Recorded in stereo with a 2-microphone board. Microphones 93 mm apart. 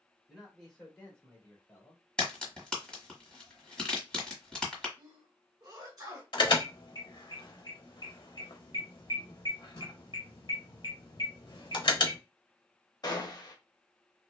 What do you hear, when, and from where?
0.3 s a man speaking: centre (ahead or behind), 1.7 m; by 2.0 s 30° left (ahead or behind), 1.6 m
2.2 s a crack: 10° left (ahead or behind), 1.1 m
5.0 s a sneeze: 35° right (ahead or behind), 1.3 m
6.3 s an alarm: 60° left (ahead or behind), 0.9 m
13.0 s a gunshot: 45° left (ahead or behind), 0.5 m